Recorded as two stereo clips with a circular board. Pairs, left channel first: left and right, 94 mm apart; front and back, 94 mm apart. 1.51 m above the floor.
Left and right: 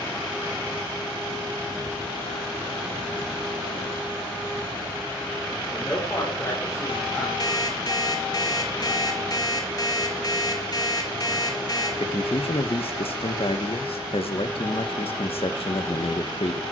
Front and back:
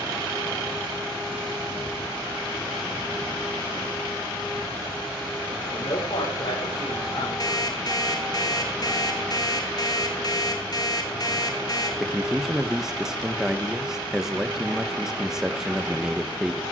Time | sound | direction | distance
5.7 | a man speaking | 25° left | 6 m
7.4 | an alarm clock | 45° left | 3.5 m
12.0 | a man speaking | 95° left | 2.5 m